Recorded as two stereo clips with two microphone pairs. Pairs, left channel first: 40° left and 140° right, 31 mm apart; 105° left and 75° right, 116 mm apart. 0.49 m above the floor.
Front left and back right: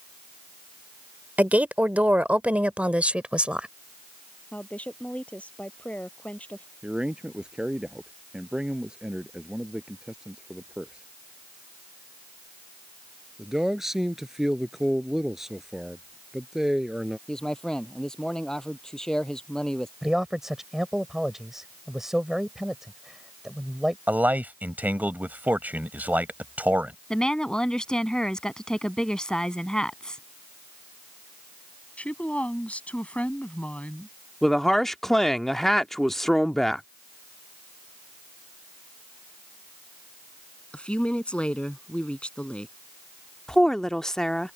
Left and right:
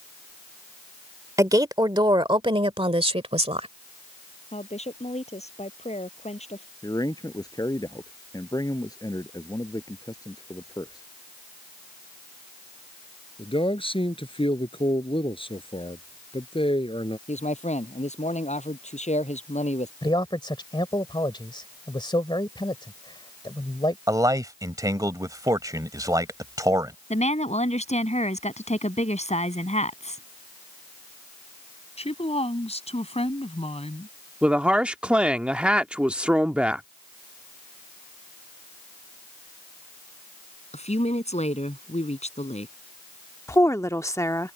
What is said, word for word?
A gate or door opening upon the street was locked. How Bishop Mellitus by prayer quenched a... The arrangement was carried out, and Brigham was entered as one of the contestants for the purse. The dogs seem to feel the cold little so far, but they are not... He's my friend, and this morning offered to share his money with... But he offered such ample apologies, and was so very penitent, that when light... A life entangled with fortune is like a torrent. The man that will understand her has got to take a bigger size in hats. She belongs to a friend of mine. With a harsh clang, a hatch was thrown back. A few minutes later, we reached the lake. Poor little Sarah.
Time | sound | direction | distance
1.4 | a woman speaking | 135° right | ?
4.5 | a woman speaking | 85° left | ?
6.8 | a man speaking | 160° left | ?
13.4 | a man speaking | 145° left | ?
17.3 | a man speaking | 110° left | ?
20.0 | a man speaking | 145° left | ?
24.1 | a man speaking | 135° right | ?
27.1 | a woman speaking | 105° left | ?
32.0 | a woman speaking | 80° left | ?
34.4 | a woman speaking | 10° right | ?
40.7 | a woman speaking | 95° left | ?
43.5 | a woman speaking | 90° left | ?